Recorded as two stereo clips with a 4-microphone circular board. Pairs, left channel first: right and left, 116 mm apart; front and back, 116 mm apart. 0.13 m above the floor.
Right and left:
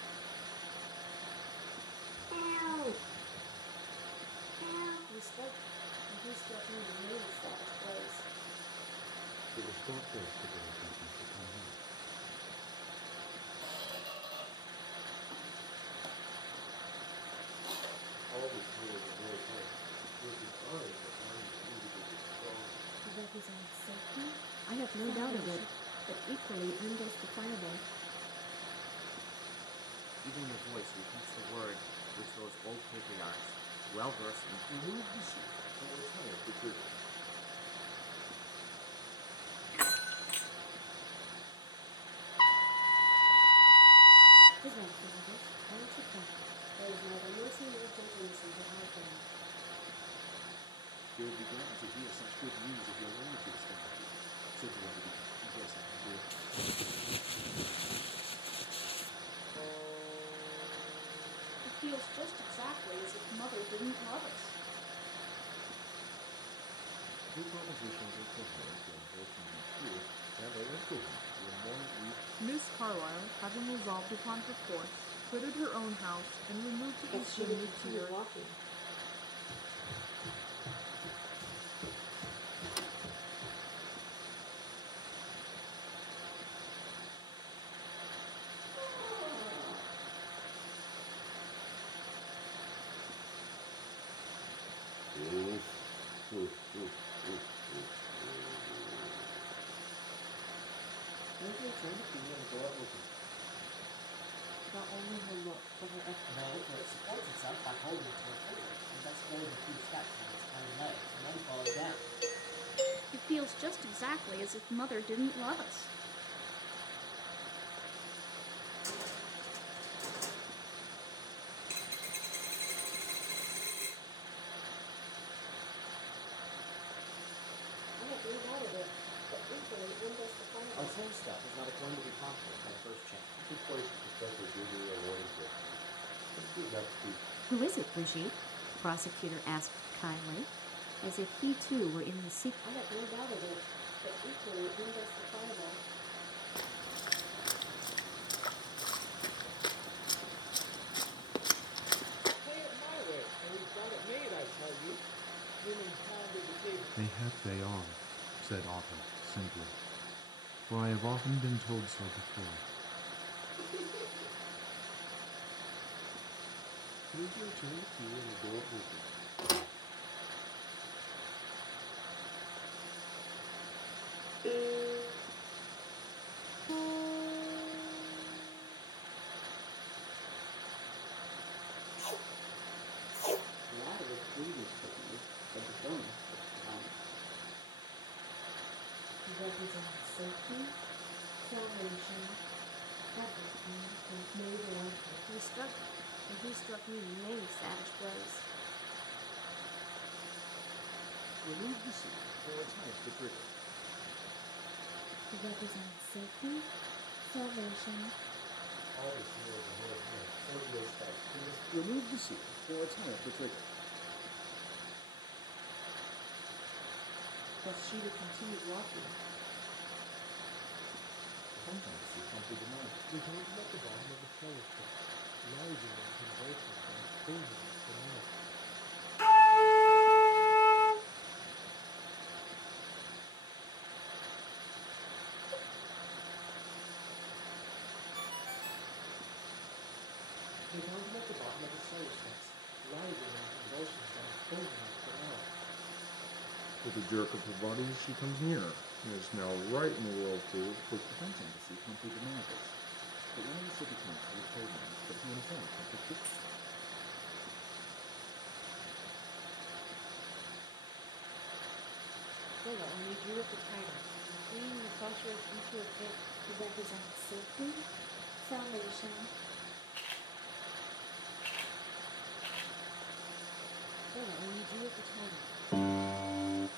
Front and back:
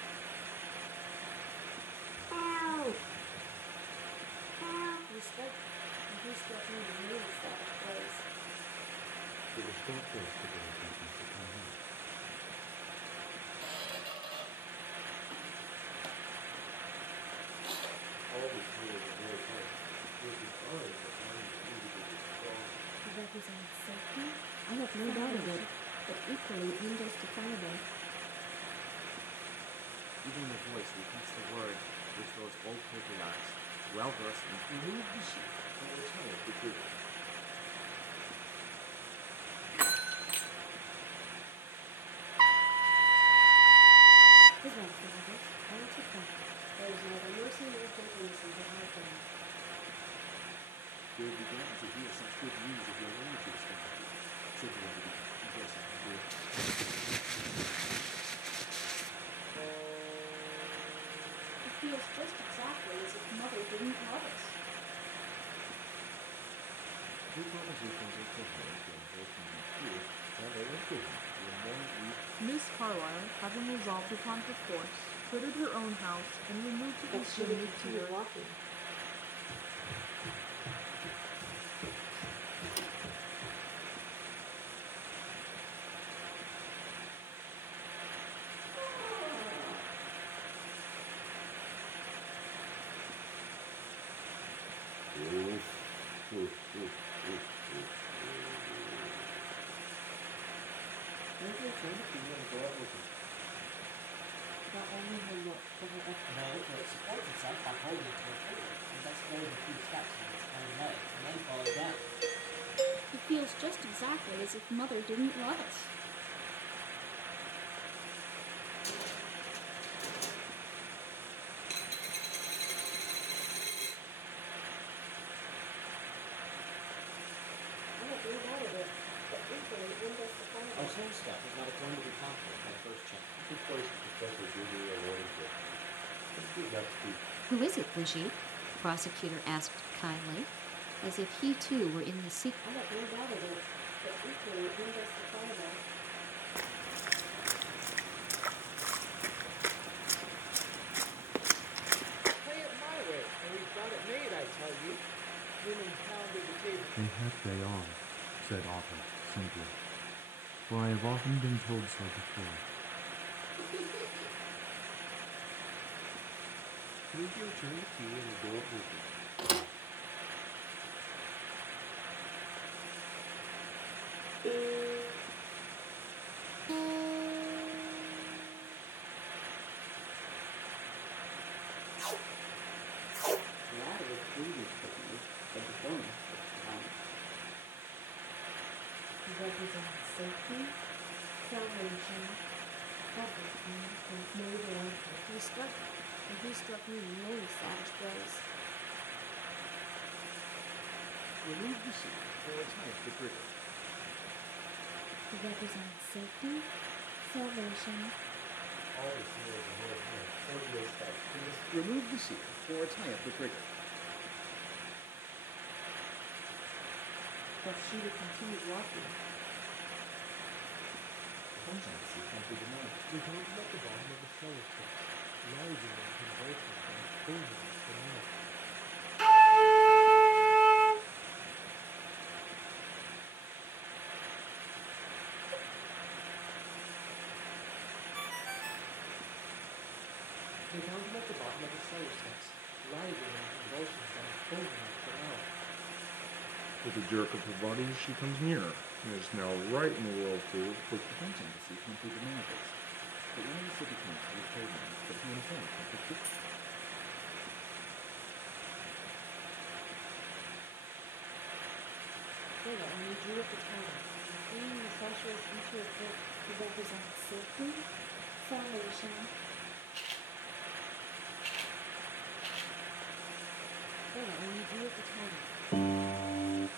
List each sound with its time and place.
2.2 s a cat meowing: 85° left, 2.5 m
5.1 s a woman speaking: 145° right, 5 m
9.6 s a man speaking: straight ahead, 2.5 m
13.6 s a squeak: 140° left, 2.5 m
18.3 s a man speaking: 155° left, 6 m
23.1 s a woman speaking: 70° left, 4 m
24.7 s a woman speaking: 20° right, 1.9 m
30.2 s a man speaking: 145° right, 1.6 m
34.7 s a man speaking: 155° right, 3.5 m
39.7 s a bell: 130° right, 1.8 m
42.4 s a trumpet: 130° right, 0.5 m
44.6 s a woman speaking: 115° left, 3 m
46.8 s a woman speaking: 125° left, 4.5 m
51.2 s a man speaking: 10° left, 2.5 m
56.3 s crumpling: 85° right, 0.6 m
59.5 s a guitar: 175° left, 5.5 m
61.6 s a woman speaking: straight behind, 5 m
67.3 s a man speaking: straight behind, 3 m
72.4 s a woman speaking: 130° left, 1.0 m
77.1 s a woman speaking: 130° right, 3.5 m
79.5 s running footsteps: 105° left, 9.5 m; by 83.6 s 145° left, 9.5 m
82.7 s a thud: 5° left, 1.5 m
88.7 s a squeak: 125° left, 4 m
95.1 s laughter: 175° right, 3.5 m
101.4 s a man speaking: 150° right, 6.5 m
104.7 s a woman speaking: straight behind, 3.5 m
106.3 s a man speaking: 140° right, 8.5 m
111.7 s a doorbell: 130° right, 3 m
113.1 s a woman speaking: 170° left, 1.6 m
118.8 s a cupboard door: 25° left, 2.5 m
121.7 s a dropped coin: 160° left, 2.5 m
128.0 s a woman speaking: 135° left, 9.5 m
130.8 s a man speaking: 160° left, 3.5 m
133.4 s a man speaking: 145° left, 5.5 m
137.5 s a woman speaking: 95° right, 1.2 m
142.6 s a woman speaking: 165° left, 9 m
146.6 s a splash: 120° right, 0.9 m
152.4 s a woman speaking: 105° right, 2.5 m
157.0 s a man speaking: 20° left, 1.1 m
163.6 s laughter: 145° left, 5.5 m
167.1 s a man speaking: 80° right, 1.9 m
169.4 s a thud: 145° right, 2.5 m
174.4 s a piano: 170° left, 3 m
176.7 s a guitar: 140° right, 4 m
182.0 s tape being pulled: 90° right, 1.3 m
183.7 s a man speaking: 75° left, 5 m
189.3 s a woman speaking: 105° left, 8 m
195.3 s a woman speaking: 15° right, 1.4 m
201.4 s a man speaking: 70° left, 2 m
205.3 s a woman speaking: 135° right, 3 m
208.9 s a man speaking: 90° left, 7 m
210.4 s a man speaking: 115° left, 9.5 m
211.7 s a man speaking: 80° right, 1.6 m
217.7 s a woman speaking: 70° left, 2.5 m
221.6 s a man speaking: 165° left, 6.5 m
223.1 s a man speaking: 130° right, 1.7 m
229.2 s a flute: 105° right, 0.6 m
235.5 s a cowbell: 165° right, 2.5 m
238.1 s a ringtone: 85° left, 0.8 m
240.7 s a man speaking: 95° left, 4 m
246.8 s a man speaking: 105° right, 1.5 m
251.1 s a man speaking: 15° right, 1.9 m
256.2 s keys jangling: 175° right, 2 m
262.6 s a woman speaking: 10° left, 3.5 m
266.5 s a woman speaking: 175° right, 5.5 m
269.9 s a camera shutter: 165° right, 3 m
274.1 s a woman speaking: 110° left, 2.5 m
275.7 s a piano: 10° right, 0.8 m